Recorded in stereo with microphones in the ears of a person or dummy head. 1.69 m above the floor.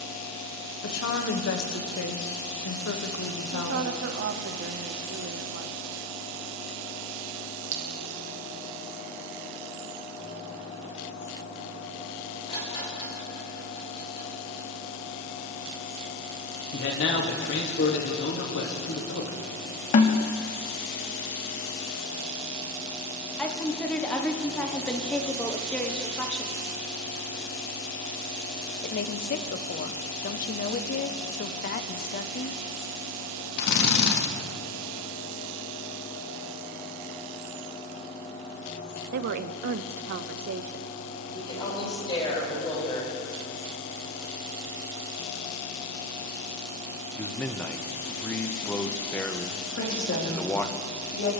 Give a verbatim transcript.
A charm invested face and perfectly balanced. How does her oxygen is doing at once? He had now been transferred at his own request to the book. I've considered ever since I have been capable of hearing flashes. It made me sick before. Don't you know it did? So fat and stuffy. They were in earnest conversation. You can only stare bewildered. It was midnight. The breeze blows fairly in the water.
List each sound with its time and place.
0.8 s a woman speaking: 75° left (ahead or behind), 1.8 m
3.5 s a woman speaking: 60° right (ahead or behind), 1.2 m
7.7 s a clink: 60° right (ahead or behind), 1.5 m
12.5 s a rattle: 30° left (ahead or behind), 3.5 m
16.7 s a man speaking: 70° left (ahead or behind), 2 m
19.9 s a snare drum: 40° left (ahead or behind), 1.3 m
23.4 s a woman speaking: 10° left (ahead or behind), 1.2 m
28.8 s a woman speaking: 55° left (ahead or behind), 0.9 m
33.6 s a drill: 55° left (ahead or behind), 1.3 m
39.1 s a woman speaking: 60° right (ahead or behind), 0.6 m
41.3 s a woman speaking: 35° left (ahead or behind), 6 m
47.1 s a man speaking: 15° left (ahead or behind), 1.1 m
49.7 s a woman speaking: 70° left (ahead or behind), 4 m